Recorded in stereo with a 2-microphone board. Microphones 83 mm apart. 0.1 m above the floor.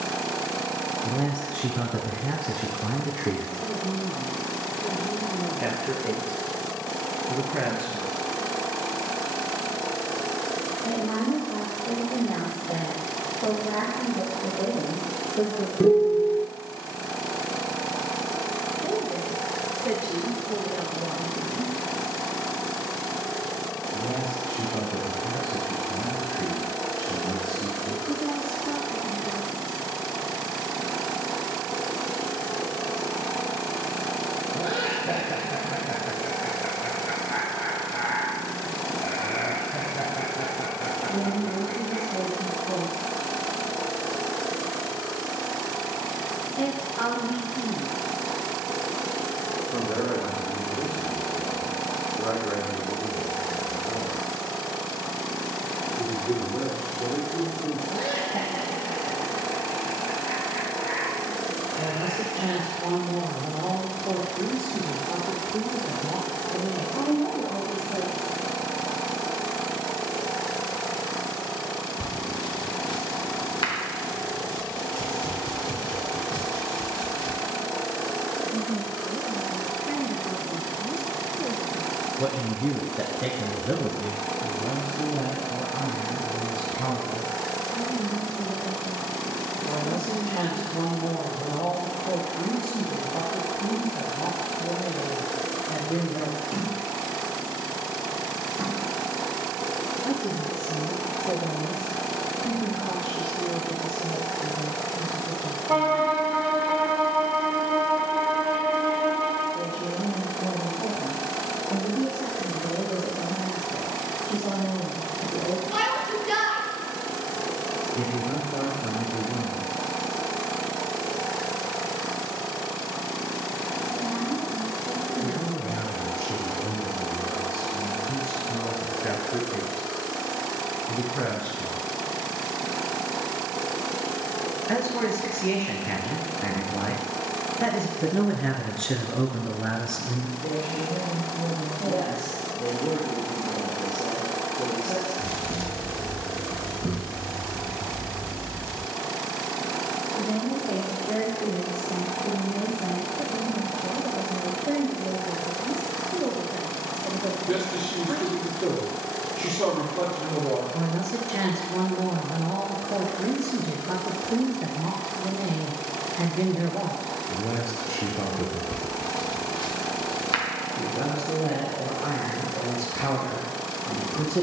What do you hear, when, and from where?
1.0 s a man speaking: 20° right (ahead or behind), 1.2 m
3.5 s a woman speaking: 55° left (ahead or behind), 2 m
5.6 s a man speaking: 20° right (ahead or behind), 1.6 m
10.8 s a woman speaking: 65° left (ahead or behind), 3.5 m
15.8 s a piano: 25° left (ahead or behind), 0.6 m
18.8 s a woman speaking: 25° right (ahead or behind), 1.3 m
23.9 s a man speaking: 65° left (ahead or behind), 4 m
28.1 s a woman speaking: 10° left (ahead or behind), 1.5 m
34.5 s laughter: 45° left (ahead or behind), 1.5 m
41.1 s a woman speaking: 65° left (ahead or behind), 3.5 m
46.6 s a woman speaking: 40° left (ahead or behind), 2 m
49.7 s a man speaking: 65° left (ahead or behind), 3.5 m
56.0 s a man speaking: 25° left (ahead or behind), 2.0 m
57.9 s laughter: 60° left (ahead or behind), 4 m
61.8 s a man speaking: 45° right (ahead or behind), 2.5 m
66.9 s a woman speaking: 50° left (ahead or behind), 2.5 m
72.0 s footsteps: 50° left (ahead or behind), 0.7 m; by 77.4 s 85° left, 6 m
78.4 s a woman speaking: 15° right (ahead or behind), 1.1 m
82.2 s a man speaking: 10° right (ahead or behind), 1.1 m
84.4 s a man speaking: 55° left (ahead or behind), 3.5 m
87.7 s a woman speaking: 65° left (ahead or behind), 3.5 m
89.7 s a man speaking: 70° left (ahead or behind), 4 m
96.4 s a splash: 20° right (ahead or behind), 1.3 m
100.0 s a woman speaking: 65° left (ahead or behind), 3 m
105.7 s a violin: 25° right (ahead or behind), 2 m
109.5 s a woman speaking: 65° left (ahead or behind), 3.5 m
115.7 s a shout: centre (ahead or behind), 2.0 m
118.0 s a man speaking: 45° left (ahead or behind), 2.5 m
123.9 s a woman speaking: 20° right (ahead or behind), 1.7 m
125.2 s a man speaking: 45° left (ahead or behind), 1.6 m
129.0 s a man speaking: 25° left (ahead or behind), 1.5 m
134.7 s a man speaking: 30° left (ahead or behind), 1.4 m
138.0 s a man speaking: 10° left (ahead or behind), 1.1 m
140.4 s a woman speaking: 60° left (ahead or behind), 3.5 m
141.8 s a man speaking: 65° left (ahead or behind), 3 m
145.2 s a thud: 25° right (ahead or behind), 1.2 m
150.1 s a woman speaking: 60° left (ahead or behind), 3.5 m
153.2 s a woman speaking: 45° right (ahead or behind), 2 m
157.5 s a man speaking: 15° right (ahead or behind), 1.9 m
160.7 s a man speaking: 40° right (ahead or behind), 1.4 m
167.3 s a man speaking: 40° left (ahead or behind), 1.6 m
168.7 s footsteps: 10° left (ahead or behind), 0.6 m; by 170.4 s 80° left, 1.8 m
170.8 s a man speaking: 40° left (ahead or behind), 2 m